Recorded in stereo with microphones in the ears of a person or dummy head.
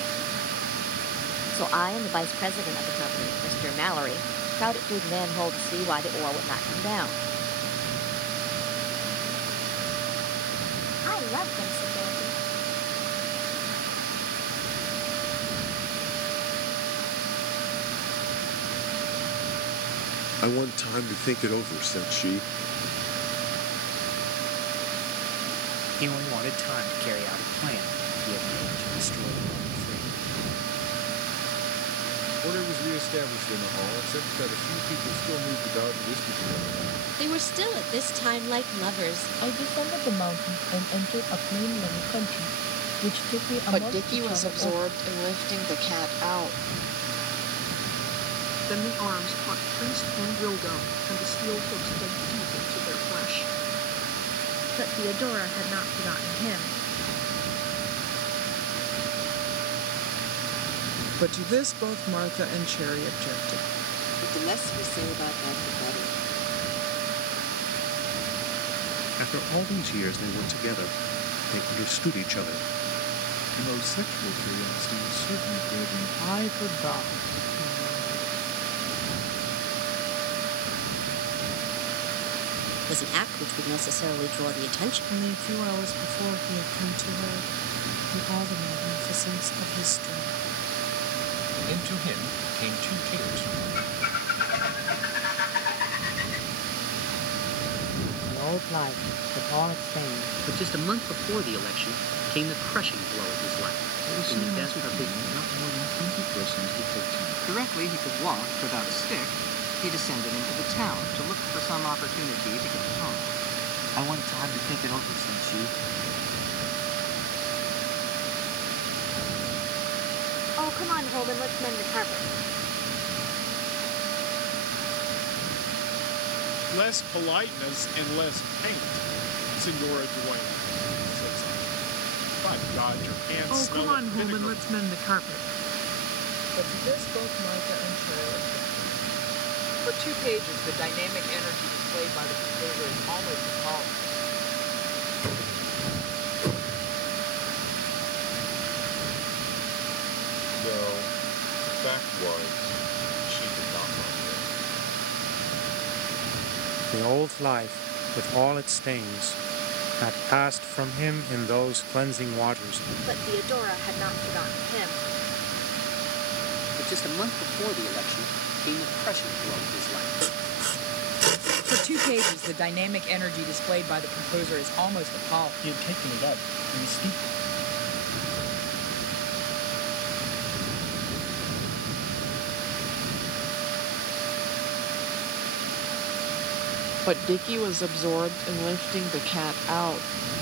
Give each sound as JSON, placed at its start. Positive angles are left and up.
{"t": 1.5, "sound": "a woman speaking", "side_deg": 10}
{"t": 11.1, "sound": "a woman speaking", "side_deg": 25}
{"t": 20.4, "sound": "a man speaking", "side_deg": 50}
{"t": 26.0, "sound": "a man speaking", "side_deg": -50}
{"t": 32.4, "sound": "a man speaking", "side_deg": -60}
{"t": 37.2, "sound": "a woman speaking", "side_deg": -35}
{"t": 39.4, "sound": "a woman speaking", "side_deg": 35}
{"t": 43.7, "sound": "a woman speaking", "side_deg": -25}
{"t": 48.7, "sound": "a woman speaking", "side_deg": -5}
{"t": 54.8, "sound": "a woman speaking", "side_deg": -15}
{"t": 61.2, "sound": "a woman speaking", "side_deg": -75}
{"t": 64.2, "sound": "a woman speaking", "side_deg": 55}
{"t": 69.2, "sound": "a man speaking", "side_deg": 70}
{"t": 73.5, "sound": "a man speaking", "side_deg": 70}
{"t": 76.2, "sound": "a woman speaking", "side_deg": 20}
{"t": 82.9, "sound": "a woman speaking", "side_deg": -85}
{"t": 85.1, "sound": "a woman speaking", "side_deg": -85}
{"t": 91.7, "sound": "a man speaking", "side_deg": -75}
{"t": 93.8, "sound": "a squeak", "side_deg": 65}
{"t": 98.3, "sound": "a man speaking", "side_deg": 45}
{"t": 100.5, "sound": "a man speaking", "side_deg": -5}
{"t": 104.1, "sound": "a man speaking", "side_deg": -25}
{"t": 107.5, "sound": "a man speaking", "side_deg": 5}
{"t": 114.0, "sound": "a man speaking", "side_deg": -15}
{"t": 120.6, "sound": "a woman speaking", "side_deg": -5}
{"t": 126.7, "sound": "a man speaking", "side_deg": 80}
{"t": 133.5, "sound": "a woman speaking", "side_deg": -60}
{"t": 136.6, "sound": "a woman speaking", "side_deg": -65}
{"t": 139.8, "sound": "a woman speaking", "side_deg": 0}
{"t": 145.2, "sound": "a thud", "side_deg": -15}
{"t": 150.6, "sound": "a man speaking", "side_deg": 40}
{"t": 156.9, "sound": "a man speaking", "side_deg": -55}
{"t": 163.1, "sound": "a woman speaking", "side_deg": -75}
{"t": 166.8, "sound": "a man speaking", "side_deg": 20}
{"t": 170.2, "sound": "sawing", "side_deg": -80}
{"t": 171.7, "sound": "a woman speaking", "side_deg": -65}
{"t": 175.6, "sound": "a man speaking", "side_deg": 55}
{"t": 187.1, "sound": "a woman speaking", "side_deg": -5}